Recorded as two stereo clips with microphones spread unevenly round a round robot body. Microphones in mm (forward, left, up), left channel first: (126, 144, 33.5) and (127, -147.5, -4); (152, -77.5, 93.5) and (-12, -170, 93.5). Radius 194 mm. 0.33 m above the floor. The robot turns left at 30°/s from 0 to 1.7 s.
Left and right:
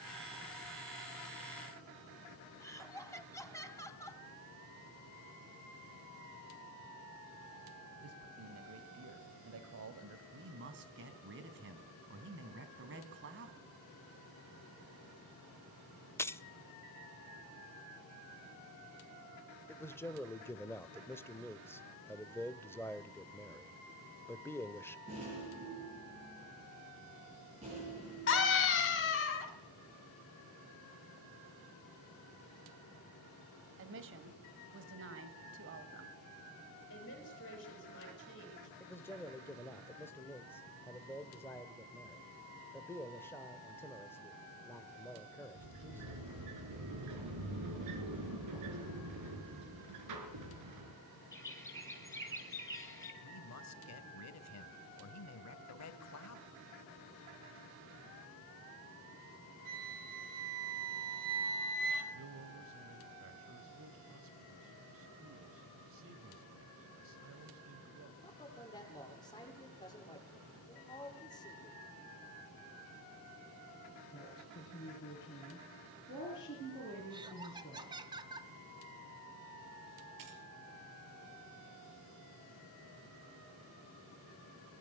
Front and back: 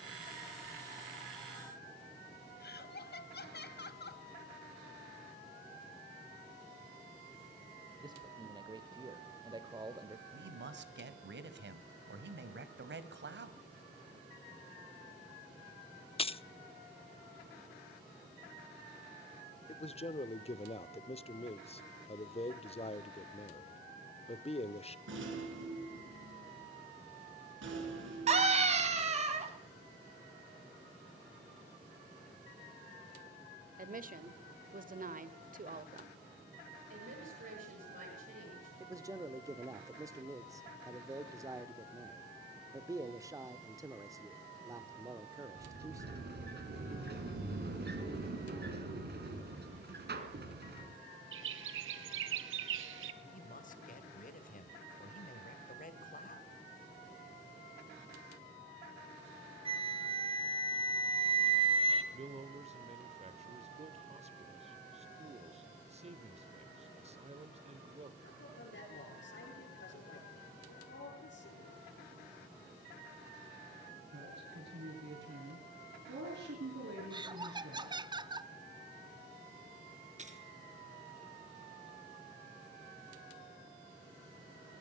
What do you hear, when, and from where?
2.6 s laughter: 5° left, 2 m
8.0 s a man speaking: 85° right, 1.7 m
10.3 s a man speaking: 145° right, 2.5 m
16.2 s keys jangling: 5° left, 0.7 m
19.7 s a man speaking: 5° left, 1.3 m
25.1 s a rattle: 160° right, 6.5 m
28.3 s a scream: 150° left, 3.5 m
33.8 s a woman speaking: 120° right, 1.9 m
36.9 s a woman speaking: 155° left, 7.5 m
38.8 s a man speaking: straight behind, 1.2 m
45.5 s a sliding door: 125° right, 4.5 m
51.3 s a bird: 170° left, 0.6 m
53.2 s a man speaking: 65° left, 2 m
59.6 s a flute: 90° right, 2.5 m
62.1 s a man speaking: 100° right, 1.4 m
68.2 s a man speaking: 15° left, 9 m
74.1 s a woman speaking: 170° left, 8 m
77.1 s laughter: 120° right, 1.0 m
80.2 s keys jangling: 100° right, 4 m